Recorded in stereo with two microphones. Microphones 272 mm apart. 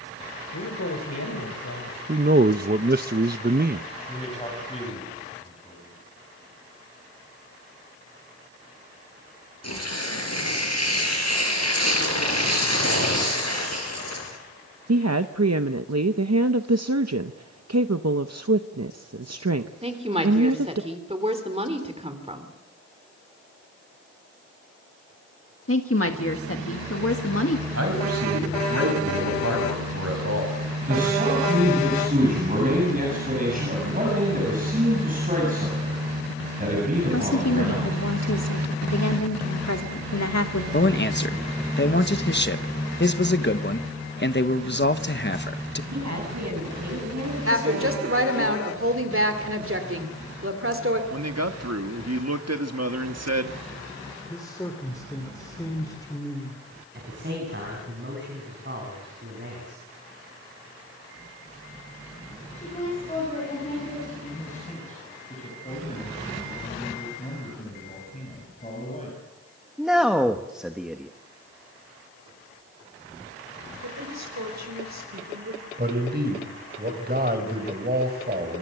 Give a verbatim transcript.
Who knows what mysteries beneath? He had preeminently the hand of the surgeon, capable of swiftness and strength. Thank you, my dear, said he, but where's the money to come from? Thank you, my dear, said he, but where's the money to come from? I perceive it was greatly more private for us all. The slight means of exclusion remained the explanation of one thing that has seemed to strike something. That it beat upon the ground. Owen answered. They wanted his ship. His was a good one, and they were resolved to have her. To After just the right amount of holding back and objecting, Lepresto... When they got through, he looked at his mother and said, This circumstance seems to me... At the same time, he motioned his father to advance. He glanced over and answered, No, said the idiot. But indeed, what guide did the wall follow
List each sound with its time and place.
0.5 s a man speaking: 65° left (ahead or behind), 3.5 m; by 2.0 s 75° left (ahead or behind), 5.5 m
2.1 s a man speaking: 35° right (ahead or behind), 0.6 m
4.1 s a man speaking: 20° left (ahead or behind), 6.5 m
9.6 s tearing paper: 65° left (ahead or behind), 5.5 m
14.9 s a woman speaking: 70° right (ahead or behind), 0.8 m
19.8 s a woman speaking: 20° right (ahead or behind), 3 m
25.7 s a woman speaking: 55° left (ahead or behind), 1.6 m
27.8 s a man speaking: 65° right (ahead or behind), 6 m
30.9 s a man speaking: 30° right (ahead or behind), 7.5 m
37.1 s a woman speaking: 70° left (ahead or behind), 2 m
40.7 s a man speaking: 40° left (ahead or behind), 1.2 m
45.9 s a woman speaking: 85° right, 8.5 m
47.5 s a woman speaking: 50° right (ahead or behind), 2.5 m
51.1 s a man speaking: 65° right (ahead or behind), 1.5 m
54.3 s a man speaking: 15° left (ahead or behind), 2.5 m
57.0 s a man speaking: 45° right (ahead or behind), 6.5 m
62.6 s a woman speaking: 25° left (ahead or behind), 8 m
64.2 s a man speaking: 25° left (ahead or behind), 6 m
69.8 s a man speaking: 5° right (ahead or behind), 1.3 m
73.8 s a woman speaking: 80° right, 5 m
75.8 s a man speaking: 35° right (ahead or behind), 5 m